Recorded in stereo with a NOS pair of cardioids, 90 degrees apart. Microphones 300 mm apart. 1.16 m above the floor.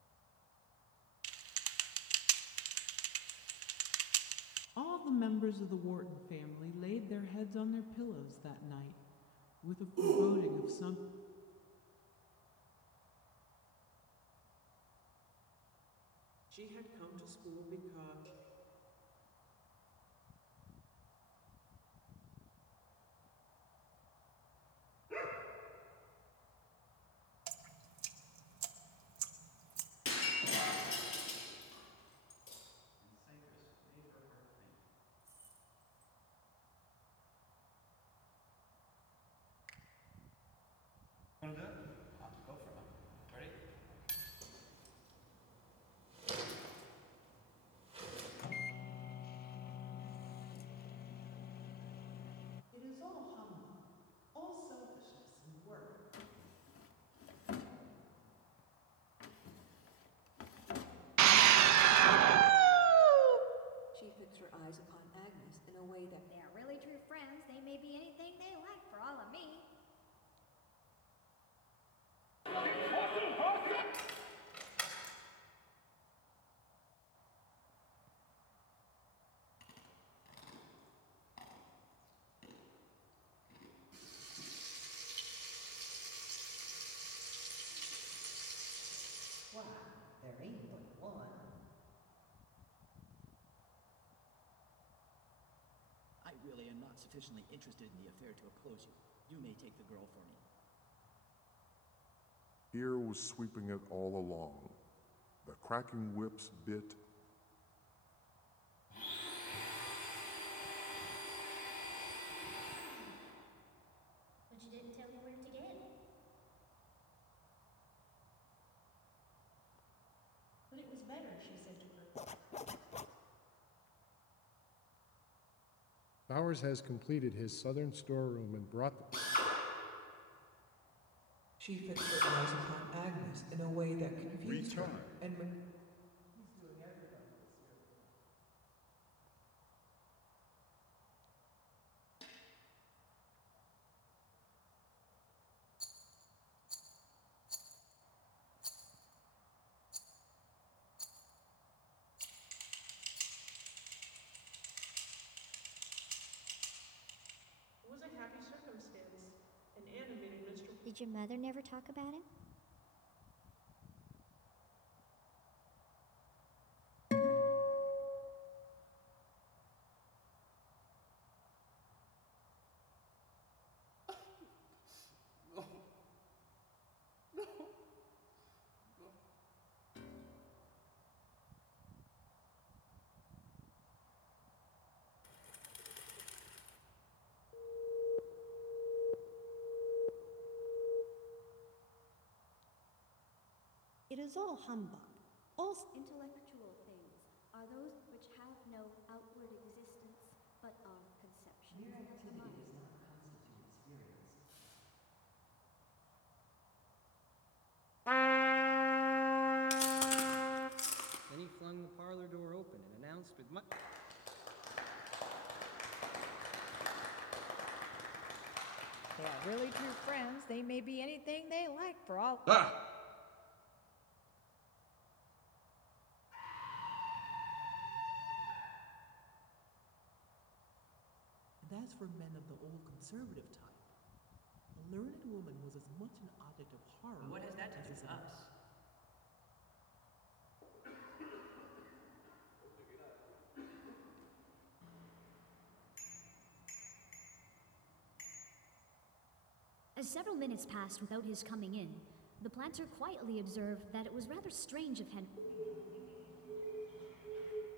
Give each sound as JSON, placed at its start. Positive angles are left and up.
{"t": 1.2, "sound": "typing on a keyboard", "azimuth_deg": -50, "distance_m": 0.6}
{"t": 4.8, "sound": "a woman speaking", "azimuth_deg": 50, "distance_m": 1.1}
{"t": 10.0, "sound": "a shout", "azimuth_deg": -55, "distance_m": 2.0}
{"t": 16.5, "sound": "a woman speaking", "azimuth_deg": -40, "distance_m": 3.0}
{"t": 18.2, "sound": "a cowbell", "azimuth_deg": -15, "distance_m": 7.0}
{"t": 25.1, "sound": "a dog barking", "azimuth_deg": 5, "distance_m": 6.5}
{"t": 27.5, "sound": "dripping", "azimuth_deg": -70, "distance_m": 1.0}
{"t": 30.1, "sound": "breaking glass", "azimuth_deg": 45, "distance_m": 7.0}
{"t": 33.0, "sound": "a man speaking", "azimuth_deg": 50, "distance_m": 9.5}
{"t": 35.2, "sound": "keys jangling", "azimuth_deg": -10, "distance_m": 3.5}
{"t": 39.7, "sound": "a finger snap", "azimuth_deg": -30, "distance_m": 1.7}
{"t": 41.4, "sound": "a bicycle bell", "azimuth_deg": 5, "distance_m": 5.0}
{"t": 44.4, "sound": "a whoosh", "azimuth_deg": -20, "distance_m": 5.0}
{"t": 48.4, "sound": "a microwave", "azimuth_deg": 30, "distance_m": 0.6}
{"t": 52.7, "sound": "a woman speaking", "azimuth_deg": 15, "distance_m": 8.0}
{"t": 56.1, "sound": "a drawer", "azimuth_deg": 50, "distance_m": 1.5}
{"t": 61.2, "sound": "a scream", "azimuth_deg": -70, "distance_m": 1.0}
{"t": 63.9, "sound": "a woman speaking", "azimuth_deg": 15, "distance_m": 2.5}
{"t": 66.3, "sound": "a woman speaking", "azimuth_deg": 45, "distance_m": 2.5}
{"t": 72.5, "sound": "a shout", "azimuth_deg": 20, "distance_m": 4.0}
{"t": 73.9, "sound": "keys jangling", "azimuth_deg": 5, "distance_m": 4.0}
{"t": 79.6, "sound": "chewing", "azimuth_deg": 30, "distance_m": 5.0}
{"t": 83.9, "sound": "frying", "azimuth_deg": -35, "distance_m": 9.0}
{"t": 89.5, "sound": "a man speaking", "azimuth_deg": -20, "distance_m": 8.0}
{"t": 96.2, "sound": "a man speaking", "azimuth_deg": -50, "distance_m": 1.5}
{"t": 102.7, "sound": "a man speaking", "azimuth_deg": 10, "distance_m": 0.7}
{"t": 108.9, "sound": "a blender", "azimuth_deg": 25, "distance_m": 8.5}
{"t": 114.5, "sound": "a woman speaking", "azimuth_deg": -35, "distance_m": 7.0}
{"t": 120.7, "sound": "a woman speaking", "azimuth_deg": 15, "distance_m": 6.5}
{"t": 122.2, "sound": "a zipper", "azimuth_deg": 20, "distance_m": 0.8}
{"t": 126.3, "sound": "a man speaking", "azimuth_deg": 35, "distance_m": 0.7}
{"t": 129.1, "sound": "a drill", "azimuth_deg": 30, "distance_m": 7.5}
{"t": 131.6, "sound": "a woman speaking", "azimuth_deg": -20, "distance_m": 5.0}
{"t": 134.4, "sound": "a man speaking", "azimuth_deg": 40, "distance_m": 1.1}
{"t": 136.3, "sound": "a woman speaking", "azimuth_deg": -15, "distance_m": 7.0}
{"t": 142.2, "sound": "a snare drum", "azimuth_deg": 20, "distance_m": 8.0}
{"t": 145.8, "sound": "a rattle", "azimuth_deg": -5, "distance_m": 1.3}
{"t": 152.2, "sound": "typing on a keyboard", "azimuth_deg": -30, "distance_m": 4.0}
{"t": 157.8, "sound": "a woman speaking", "azimuth_deg": -40, "distance_m": 5.0}
{"t": 160.8, "sound": "a woman speaking", "azimuth_deg": -25, "distance_m": 0.5}
{"t": 167.1, "sound": "a guitar", "azimuth_deg": 25, "distance_m": 1.8}
{"t": 174.1, "sound": "crying", "azimuth_deg": -10, "distance_m": 1.8}
{"t": 179.9, "sound": "a piano", "azimuth_deg": 40, "distance_m": 2.0}
{"t": 185.2, "sound": "a bird", "azimuth_deg": 40, "distance_m": 2.0}
{"t": 187.5, "sound": "an alarm", "azimuth_deg": 50, "distance_m": 0.9}
{"t": 194.1, "sound": "a woman speaking", "azimuth_deg": -25, "distance_m": 0.9}
{"t": 195.9, "sound": "a woman speaking", "azimuth_deg": 55, "distance_m": 2.0}
{"t": 201.7, "sound": "a man speaking", "azimuth_deg": -15, "distance_m": 8.0}
{"t": 204.4, "sound": "tearing paper", "azimuth_deg": 55, "distance_m": 9.0}
{"t": 208.1, "sound": "a trumpet", "azimuth_deg": 5, "distance_m": 1.4}
{"t": 209.7, "sound": "chewing", "azimuth_deg": 20, "distance_m": 2.5}
{"t": 211.3, "sound": "a man speaking", "azimuth_deg": -40, "distance_m": 1.0}
{"t": 213.7, "sound": "a clap", "azimuth_deg": 25, "distance_m": 5.5}
{"t": 219.2, "sound": "a woman speaking", "azimuth_deg": 25, "distance_m": 0.7}
{"t": 222.5, "sound": "a shout", "azimuth_deg": -60, "distance_m": 0.6}
{"t": 226.3, "sound": "a scream", "azimuth_deg": 60, "distance_m": 5.5}
{"t": 231.6, "sound": "a woman speaking", "azimuth_deg": -55, "distance_m": 1.4}
{"t": 237.2, "sound": "a man speaking", "azimuth_deg": -55, "distance_m": 3.5}
{"t": 240.6, "sound": "a cough", "azimuth_deg": 30, "distance_m": 3.5}
{"t": 244.8, "sound": "a bicycle bell", "azimuth_deg": 45, "distance_m": 6.5}
{"t": 250.0, "sound": "a woman speaking", "azimuth_deg": -50, "distance_m": 1.1}
{"t": 255.4, "sound": "a bird", "azimuth_deg": -5, "distance_m": 10.0}